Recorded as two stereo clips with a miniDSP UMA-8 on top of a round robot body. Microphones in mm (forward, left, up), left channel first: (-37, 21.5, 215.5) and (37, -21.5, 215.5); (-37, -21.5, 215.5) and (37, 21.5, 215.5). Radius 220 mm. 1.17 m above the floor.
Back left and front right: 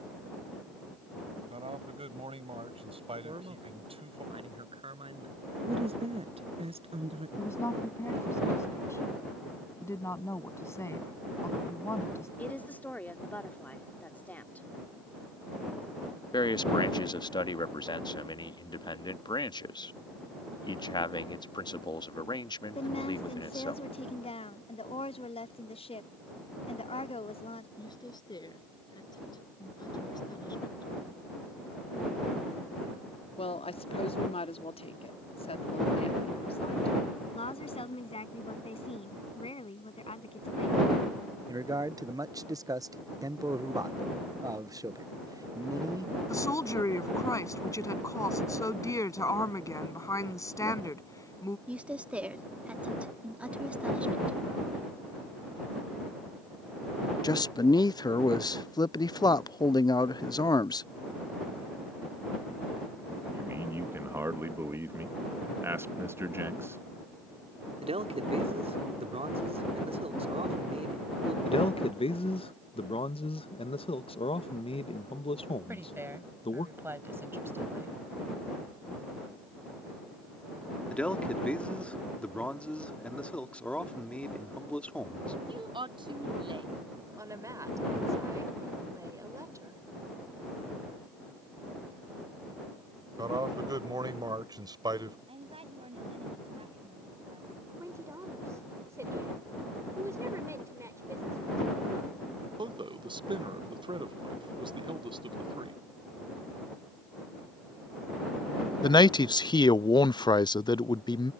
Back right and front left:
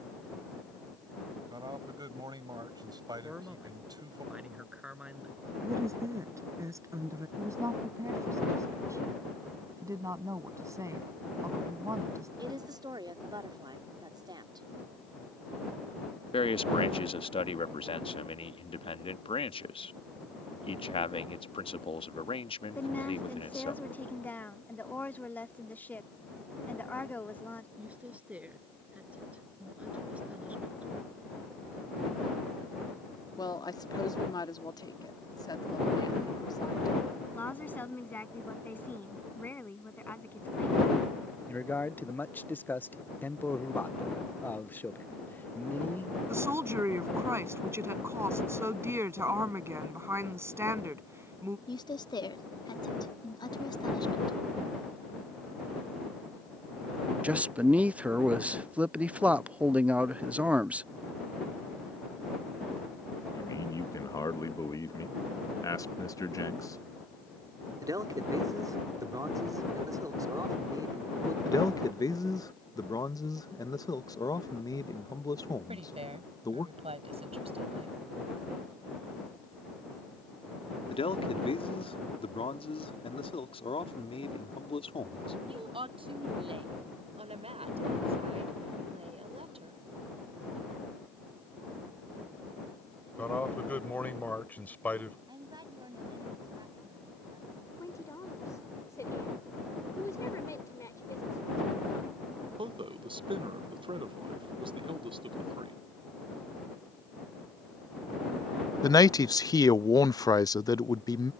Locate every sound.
1.5 s a man speaking: 15° right
3.2 s a man speaking: 50° right
5.6 s a woman speaking: 30° right
7.4 s a woman speaking: 90° left
12.4 s a woman speaking: 75° left
16.3 s a man speaking: 170° right
22.8 s a woman speaking: 135° left
27.8 s a woman speaking: 105° left
33.4 s a woman speaking: 160° left
37.3 s a woman speaking: 140° left
41.5 s a man speaking: 80° right
46.3 s a woman speaking: 95° left
51.7 s a woman speaking: 110° right
57.2 s a man speaking: 105° left
63.3 s a man speaking: 95° right
67.8 s a man speaking: 25° right
71.5 s a man speaking: 160° left
75.7 s a woman speaking: 35° left
80.9 s a man speaking: 130° right
85.5 s a woman speaking: 5° left
87.2 s a woman speaking: 25° left
93.2 s a man speaking: 75° right
95.3 s a woman speaking: 15° right
97.8 s a woman speaking: 90° right
102.6 s a man speaking: straight ahead
108.8 s a man speaking: 170° left